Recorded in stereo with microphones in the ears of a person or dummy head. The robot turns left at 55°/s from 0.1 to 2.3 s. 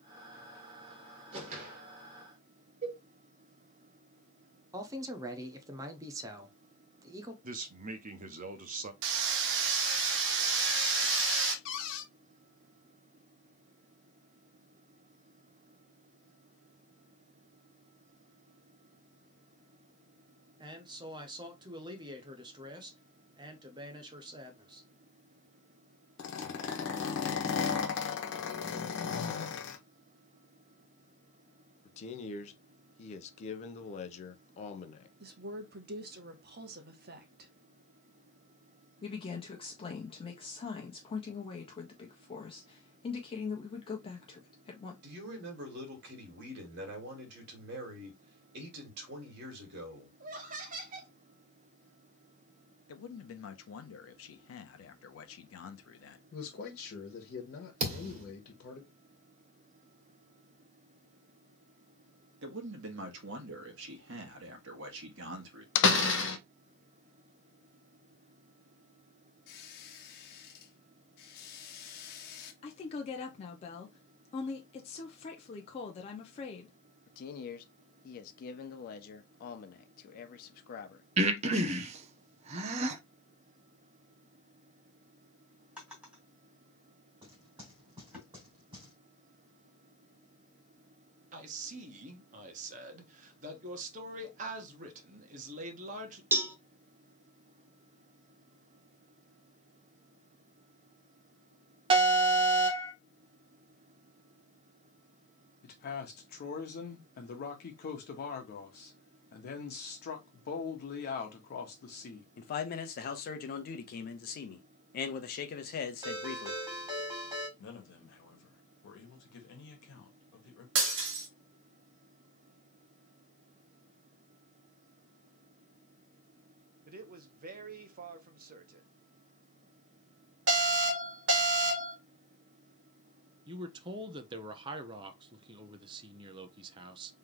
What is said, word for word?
All things are ready if the might be so. The eagle... This making his eldest son... And so I sought to alleviate her distress and to banish her sadness. For ten years, he has given the ledger almanac. This word produced a repulsive effect. We began to explain, to make signs pointing away toward the big forest, indicating that we would go back to it at once. Do you remember little Kitty Whedon that I wanted you to marry eight and twenty years ago? It wouldn't have been much wonder if she had after what she'd gone through then. He was quite sure that he had not in any way departed. It wouldn't have been much wonder if she had after what she'd gone through. I think I'll get up now, Belle. Only it's so frightfully cold that I'm afraid. For ten years, he has given the ledger almanac to every subscriber. I see, I said, that your story as written is laid largely... It passed Troezen and the rocky coast of Argos, and then struck boldly out across the sea. In five minutes, the house surgeon on duty came in to see me, and with a shake of his head said briefly, "None of them, however, were able to give any account of the... But it was very far from certain. You were told that there were high rocks looking over the sea near Loki's house.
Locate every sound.
1.3 s a whoosh: 30° right (ahead or behind), 1.4 m; by 1.8 s 60° right (ahead or behind), 1.4 m
2.8 s a cowbell: 40° right (ahead or behind), 0.7 m
4.7 s a man speaking: 15° right (ahead or behind), 0.5 m
7.4 s a man speaking: 45° right (ahead or behind), 0.7 m
9.0 s hammering: 70° right (ahead or behind), 0.8 m
11.7 s a cupboard door: 70° left (ahead or behind), 0.9 m
20.6 s a man speaking: 25° right (ahead or behind), 0.7 m
26.2 s a zipper: 65° left (ahead or behind), 1.1 m
31.9 s a man speaking: 35° left (ahead or behind), 0.7 m
35.2 s a woman speaking: 55° right (ahead or behind), 0.9 m
39.0 s a woman speaking: 30° left (ahead or behind), 1.4 m
45.0 s a man speaking: 60° right (ahead or behind), 1.7 m
50.2 s laughter: 45° right (ahead or behind), 1.1 m
52.9 s a man speaking: 75° left (ahead or behind), 0.8 m
56.3 s a man speaking: 50° left (ahead or behind), 1.2 m
57.8 s a thud: 45° right (ahead or behind), 1.5 m
62.4 s a man speaking: 70° right (ahead or behind), 1.3 m
65.8 s a door slam: 70° left (ahead or behind), 0.6 m
69.5 s a squeak: 60° left (ahead or behind), 1.0 m
72.6 s a woman speaking: 30° left (ahead or behind), 0.6 m
77.1 s a man speaking: 55° left (ahead or behind), 0.9 m
81.2 s breathing: 35° right (ahead or behind), 0.6 m
85.8 s a drawer: 5° right (ahead or behind), 2 m
87.2 s knocking: 25° right (ahead or behind), 2.5 m
91.3 s a man speaking: 40° right (ahead or behind), 1.2 m
96.3 s a cowbell: 10° right (ahead or behind), 0.6 m
101.9 s an alarm: 30° right (ahead or behind), 0.7 m
105.6 s a man speaking: 55° left (ahead or behind), 1.3 m
112.4 s a man speaking: 50° left (ahead or behind), 0.9 m
116.0 s a ringtone: 25° right (ahead or behind), 2.5 m
117.6 s a man speaking: 65° left (ahead or behind), 1.5 m
120.8 s breaking glass: 70° right (ahead or behind), 1.3 m
126.9 s a man speaking: 50° right (ahead or behind), 0.7 m
130.5 s an alarm: 65° right (ahead or behind), 1.9 m
133.5 s a man speaking: 25° right (ahead or behind), 0.6 m